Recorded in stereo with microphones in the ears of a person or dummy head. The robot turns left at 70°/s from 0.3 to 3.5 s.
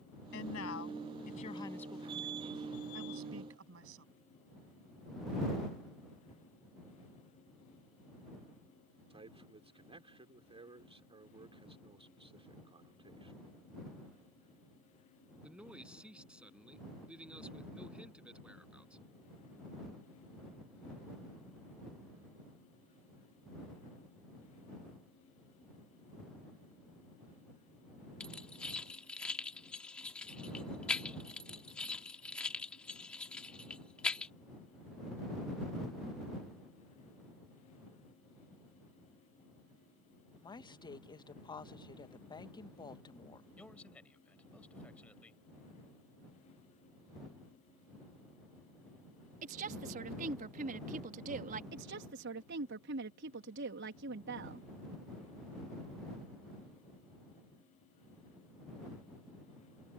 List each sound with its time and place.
0.3 s a woman speaking: 115° left; by 4.0 s 105° right
9.1 s a man speaking: 25° right (ahead or behind)
15.4 s a man speaking: 5° right (ahead or behind)
28.2 s keys jangling: 5° left (ahead or behind)
40.4 s a woman speaking: 25° left (ahead or behind)
43.6 s a man speaking: 10° left (ahead or behind)
49.4 s a woman speaking: 45° right (ahead or behind)
51.7 s a woman speaking: 65° right (ahead or behind)